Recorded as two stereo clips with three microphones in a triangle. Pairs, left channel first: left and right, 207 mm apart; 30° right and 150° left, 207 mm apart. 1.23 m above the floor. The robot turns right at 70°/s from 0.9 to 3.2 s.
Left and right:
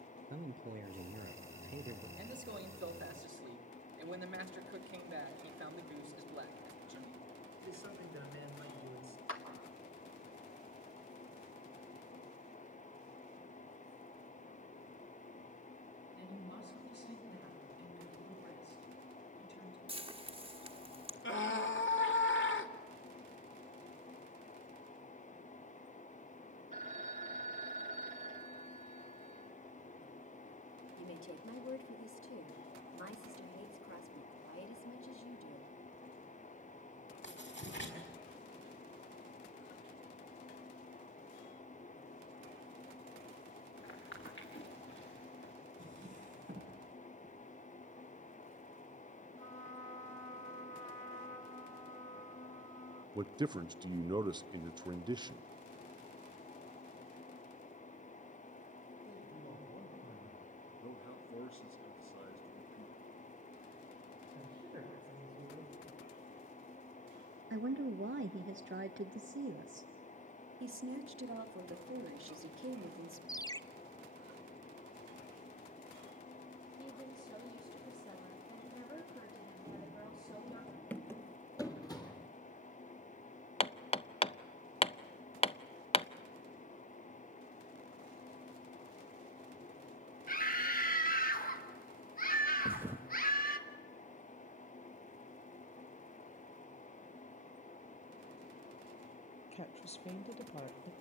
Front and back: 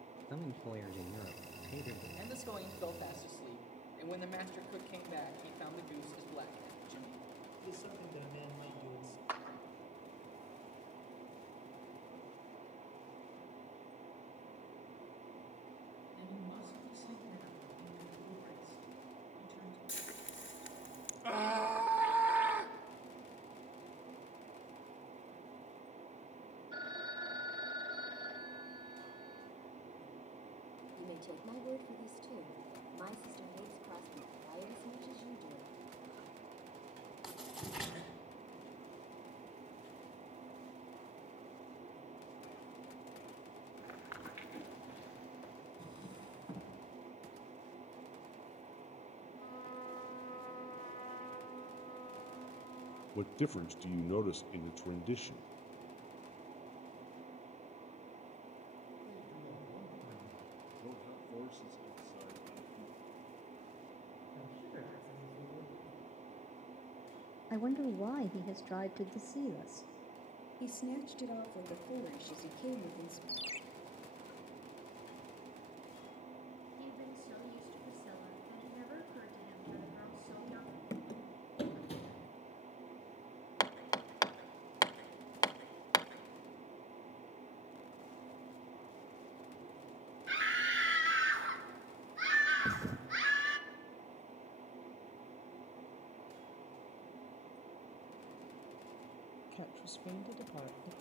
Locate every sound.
0.3 s a man speaking: 110° right, 0.7 m; by 2.1 s 30° right, 0.7 m
2.2 s a man speaking: 155° right, 2 m; by 7.2 s 80° right, 2 m
7.6 s a man speaking: 90° right, 3.5 m
9.3 s a clap: 70° left, 2.5 m
16.1 s a woman speaking: 125° left, 8 m
19.9 s frying: 30° right, 1.4 m
21.2 s a scream: 70° left, 2.5 m
26.7 s a phone ringing: 140° right, 2.0 m
31.0 s a woman speaking: 80° left, 1.9 m
37.2 s writing: 60° left, 6 m
43.8 s footsteps: 75° left, 6 m; by 45.5 s 65° left, 5.5 m
45.8 s a drawer: 140° right, 5 m
49.4 s a trumpet: 35° left, 2.5 m
53.1 s a man speaking: 40° right, 0.5 m
59.0 s a man speaking: 130° left, 5 m
60.8 s a man speaking: 95° left, 1.4 m
64.3 s a man speaking: 160° right, 4.5 m
67.5 s a woman speaking: 110° right, 0.7 m
70.6 s a woman speaking: 75° right, 1.8 m
73.3 s a ringtone: 20° left, 0.6 m
76.8 s a woman speaking: 160° left, 2.5 m
79.7 s running footsteps: 155° right, 1.5 m; by 82.3 s 20° left, 2.5 m
83.6 s hammering: 35° left, 0.5 m
90.3 s a scream: 135° left, 1.0 m
92.6 s a thud: 155° right, 0.5 m
99.5 s a woman speaking: 30° left, 0.8 m